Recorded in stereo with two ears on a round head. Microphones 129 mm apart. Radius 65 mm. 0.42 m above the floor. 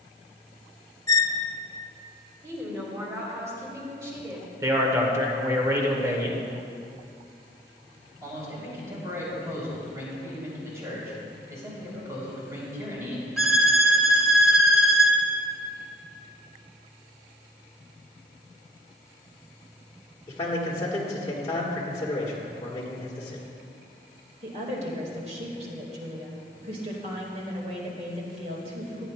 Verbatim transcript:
They are, Doctor, and we are ready to obey you. Almost every contemporary proposal to bring freedom into the church is simply a proposal to bring tyranny in. He finally consented to take time for consideration before making his decision. The other dearest looked sheepishly at Julia, who stood eyeing them in a way that made them feel too foolish.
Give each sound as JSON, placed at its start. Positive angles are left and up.
{"t": 1.1, "sound": "a squeak", "side_deg": 25, "distance_m": 0.5}
{"t": 2.4, "sound": "a woman speaking", "side_deg": -20, "distance_m": 2.5}
{"t": 4.6, "sound": "a man speaking", "side_deg": -20, "distance_m": 1.1}
{"t": 8.2, "sound": "a man speaking", "side_deg": -20, "distance_m": 3.0}
{"t": 13.4, "sound": "a violin", "side_deg": -5, "distance_m": 1.8}
{"t": 20.3, "sound": "a man speaking", "side_deg": 25, "distance_m": 1.4}
{"t": 24.4, "sound": "a woman speaking", "side_deg": -50, "distance_m": 1.9}